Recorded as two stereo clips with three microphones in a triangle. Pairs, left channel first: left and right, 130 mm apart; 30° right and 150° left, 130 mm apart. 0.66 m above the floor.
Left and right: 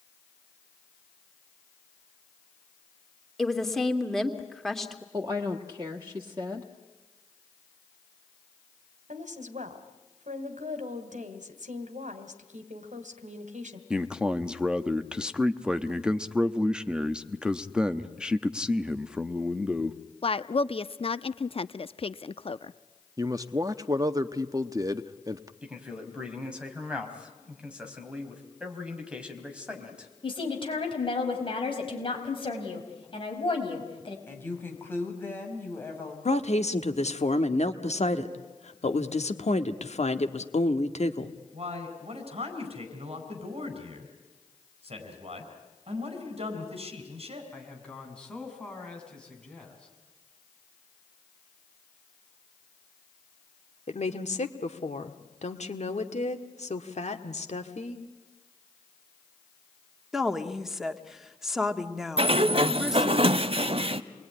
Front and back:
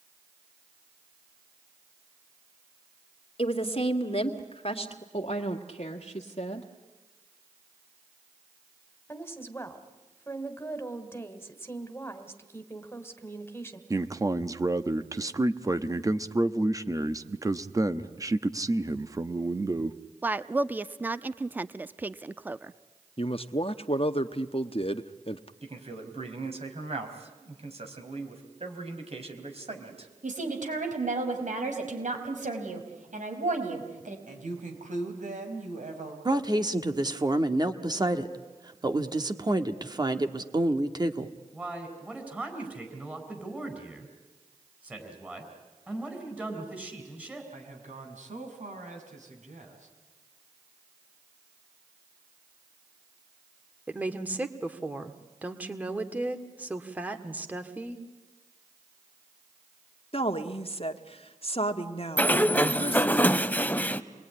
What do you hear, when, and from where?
3.4 s a woman speaking: 5° left, 2 m
5.1 s a woman speaking: 30° right, 1.6 m
9.1 s a woman speaking: 100° right, 2.5 m
13.9 s a man speaking: 170° right, 0.9 m
20.2 s a woman speaking: 80° left, 0.7 m
23.2 s a man speaking: 40° right, 0.8 m
25.6 s a man speaking: 170° right, 4 m
30.2 s a woman speaking: 135° left, 5 m
34.3 s a woman speaking: 165° left, 5 m
36.2 s a woman speaking: 100° left, 1.3 m
41.5 s a man speaking: 130° right, 4.5 m
47.5 s a man speaking: 175° left, 5.5 m
53.9 s a woman speaking: 75° left, 1.8 m
60.1 s a woman speaking: 5° right, 1.5 m
62.2 s a sliding door: 105° right, 0.6 m